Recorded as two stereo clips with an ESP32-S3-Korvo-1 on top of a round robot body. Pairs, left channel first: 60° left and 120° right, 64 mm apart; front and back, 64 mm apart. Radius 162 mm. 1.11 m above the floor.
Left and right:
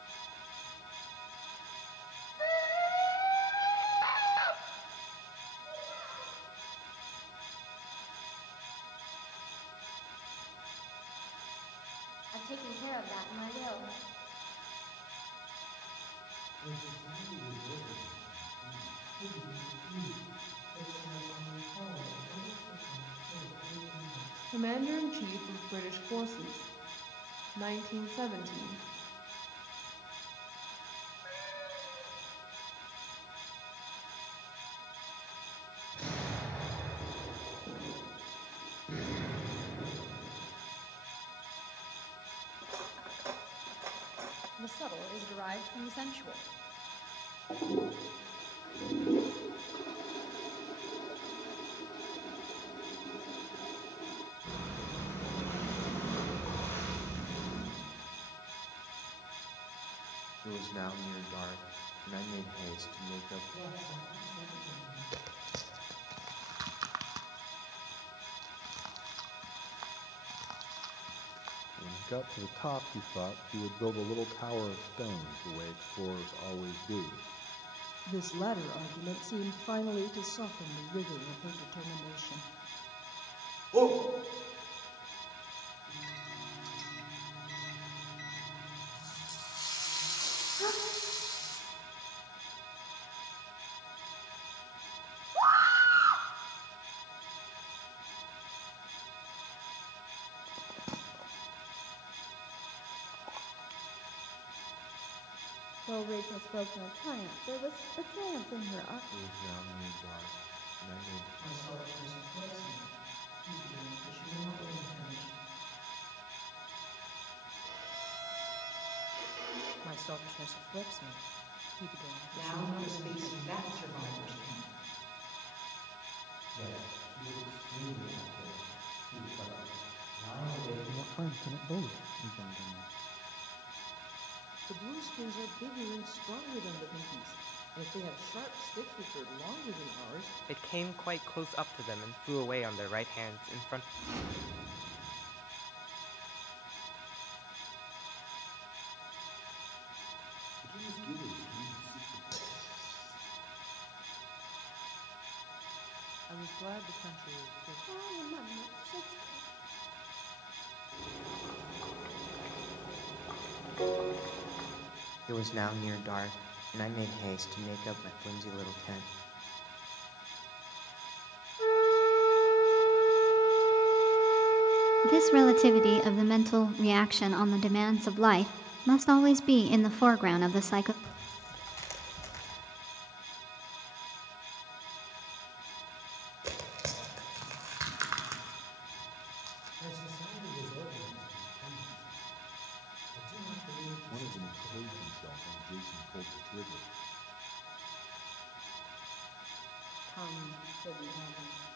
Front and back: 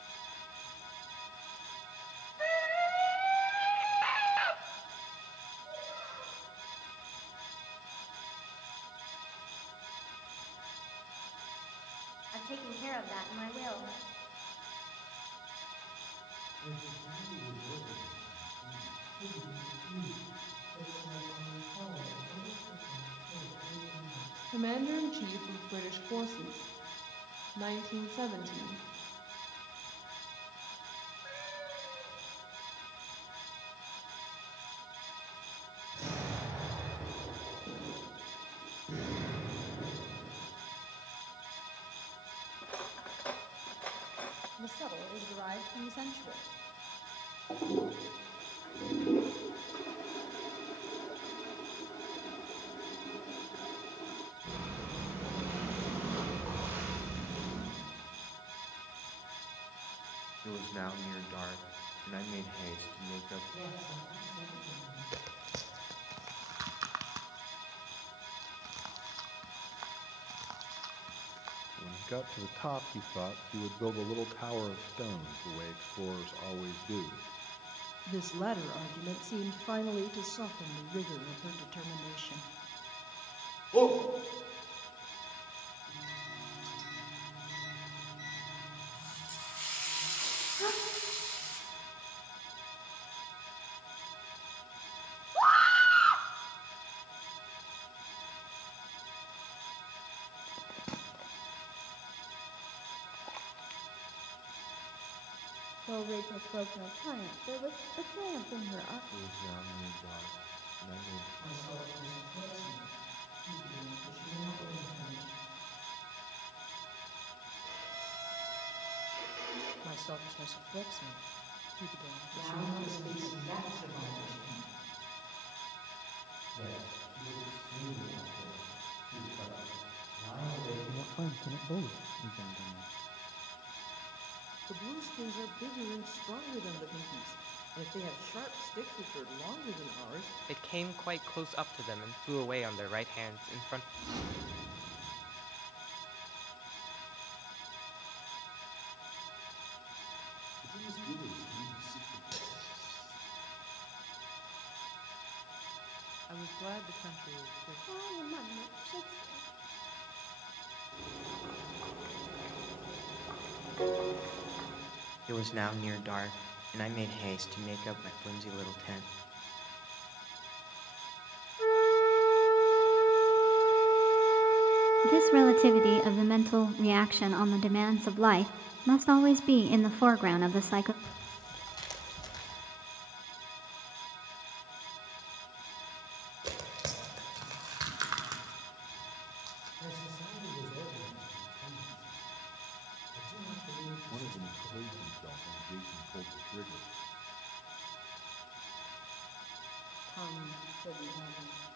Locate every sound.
2.4 s a scream: 70° left, 2.0 m
5.7 s a child speaking: 165° left, 7.5 m
12.3 s a woman speaking: 60° left, 2.5 m
16.6 s a man speaking: 110° left, 4 m
19.2 s a woman speaking: 105° left, 9 m
24.5 s a woman speaking: 160° right, 2 m
31.2 s a cat meowing: 115° left, 4 m
35.9 s an explosion: 130° left, 8 m
42.6 s cutlery clinking: 70° right, 0.6 m
44.6 s a woman speaking: 155° left, 1.8 m
47.5 s a toilet flushing: 50° left, 0.7 m
54.4 s breathing: 115° left, 8 m
60.4 s a man speaking: 60° left, 1.7 m
63.5 s a woman speaking: 65° left, 6 m
65.1 s tearing paper: 145° right, 0.7 m
71.8 s a man speaking: 85° left, 0.6 m
78.1 s a woman speaking: 85° left, 1.1 m
83.7 s a shout: 65° right, 4.5 m
85.9 s a microwave: 155° left, 4.5 m
89.0 s a running tap: 65° left, 7 m
90.6 s a gasp: 40° left, 2.5 m
95.3 s a scream: 80° right, 1.7 m
100.5 s a bell: 70° right, 0.5 m
105.9 s a woman speaking: 115° left, 0.8 m
109.1 s a man speaking: 10° right, 1.6 m
111.4 s a woman speaking: 145° left, 10 m
117.6 s a violin: 145° right, 3 m
119.8 s a woman speaking: 170° right, 1.3 m
122.3 s a woman speaking: 160° left, 6.5 m
126.5 s a man speaking: 130° left, 7 m
130.9 s a man speaking: 10° right, 0.8 m
134.7 s a woman speaking: 130° right, 1.5 m
140.5 s a man speaking: 110° left, 0.6 m
143.9 s a whoosh: 170° right, 8 m
150.6 s a man speaking: 5° right, 3.5 m
152.3 s cutlery clinking: 90° left, 8 m
156.3 s a woman speaking: 130° right, 1.4 m
157.9 s a woman speaking: 75° right, 0.9 m
160.9 s boiling: 120° left, 3.5 m
163.8 s a piano: 35° left, 1.1 m
165.3 s a man speaking: 85° left, 1.2 m
171.6 s a flute: 45° left, 1.2 m
175.0 s a woman speaking: 140° left, 0.7 m
181.0 s tearing paper: 15° left, 4.5 m
186.4 s tearing paper: 165° right, 3 m
189.8 s a man speaking: 155° right, 4.5 m
194.1 s a man speaking: 60° left, 1.1 m
200.1 s a woman speaking: 15° left, 2.5 m